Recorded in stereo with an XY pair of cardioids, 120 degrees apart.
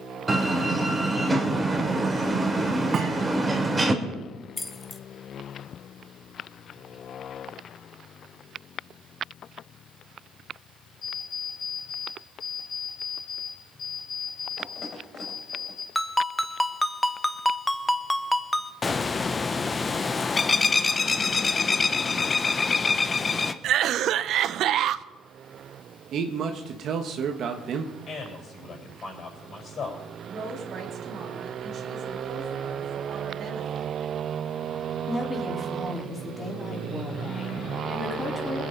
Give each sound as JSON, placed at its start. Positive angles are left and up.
{"t": 0.3, "sound": "a door slam", "azimuth_deg": -15, "distance_m": 3.0}
{"t": 2.9, "sound": "a thud", "azimuth_deg": -45, "distance_m": 4.5}
{"t": 4.6, "sound": "keys jangling", "azimuth_deg": 20, "distance_m": 1.0}
{"t": 11.0, "sound": "an alarm clock", "azimuth_deg": 40, "distance_m": 3.5}
{"t": 15.9, "sound": "a ringtone", "azimuth_deg": 5, "distance_m": 0.8}
{"t": 18.8, "sound": "a bird", "azimuth_deg": 25, "distance_m": 0.7}
{"t": 23.6, "sound": "a cough", "azimuth_deg": -60, "distance_m": 0.7}
{"t": 26.1, "sound": "a man speaking", "azimuth_deg": -55, "distance_m": 1.5}
{"t": 28.1, "sound": "a man speaking", "azimuth_deg": 45, "distance_m": 6.5}
{"t": 30.2, "sound": "a woman speaking", "azimuth_deg": -55, "distance_m": 3.5}
{"t": 35.1, "sound": "a woman speaking", "azimuth_deg": 20, "distance_m": 4.0}